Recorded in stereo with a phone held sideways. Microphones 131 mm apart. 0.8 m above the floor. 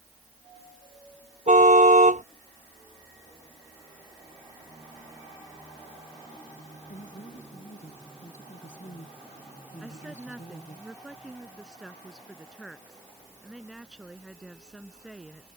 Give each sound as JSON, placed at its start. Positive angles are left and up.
{"t": 1.5, "sound": "a car horn", "side_deg": -65}
{"t": 6.9, "sound": "a woman speaking", "side_deg": 75}
{"t": 9.8, "sound": "a woman speaking", "side_deg": -5}